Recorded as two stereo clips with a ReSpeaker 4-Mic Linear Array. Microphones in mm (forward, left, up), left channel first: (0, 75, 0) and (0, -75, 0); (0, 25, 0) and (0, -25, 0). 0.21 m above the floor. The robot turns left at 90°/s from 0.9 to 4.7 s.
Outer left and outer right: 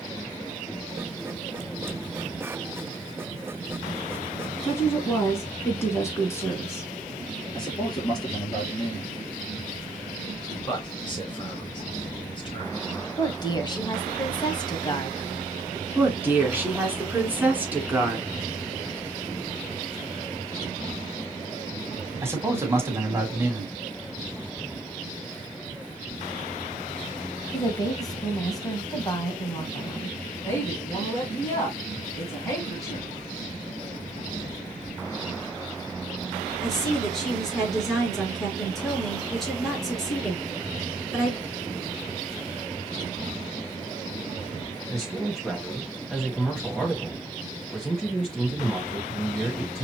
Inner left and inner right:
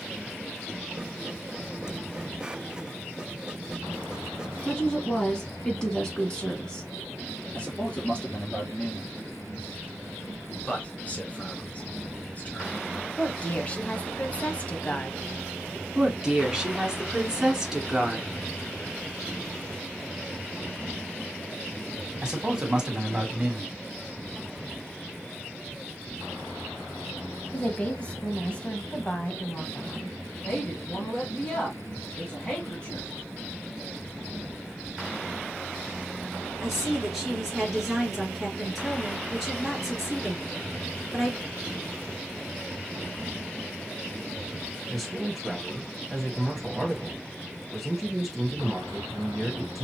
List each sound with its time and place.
4.6 s a woman speaking: 20° left (ahead or behind), 2 m; by 6.9 s 15° left (ahead or behind), 2 m
7.5 s a man speaking: 25° left (ahead or behind), 4 m
10.7 s a man speaking: 30° left (ahead or behind), 2.5 m
13.2 s a woman speaking: 30° left (ahead or behind), 1.0 m
15.9 s a woman speaking: 10° right (ahead or behind), 2.0 m
22.2 s a man speaking: 15° right (ahead or behind), 1.7 m
27.5 s a woman speaking: 25° left (ahead or behind), 1.3 m
30.4 s a woman speaking: 20° left (ahead or behind), 2.0 m
36.6 s a woman speaking: centre (ahead or behind), 3 m
44.9 s a man speaking: 5° left (ahead or behind), 1.2 m